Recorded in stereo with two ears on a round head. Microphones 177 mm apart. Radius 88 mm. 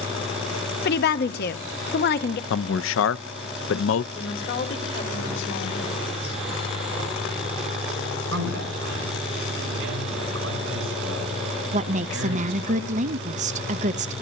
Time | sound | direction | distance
0.8 | a woman speaking | 55° left (ahead or behind) | 1.1 m
2.5 | a man speaking | 70° left (ahead or behind) | 0.5 m
4.1 | a woman speaking | 65° left (ahead or behind) | 5 m
8.3 | a man speaking | 70° right (ahead or behind) | 9 m
11.7 | a woman speaking | 35° right (ahead or behind) | 0.7 m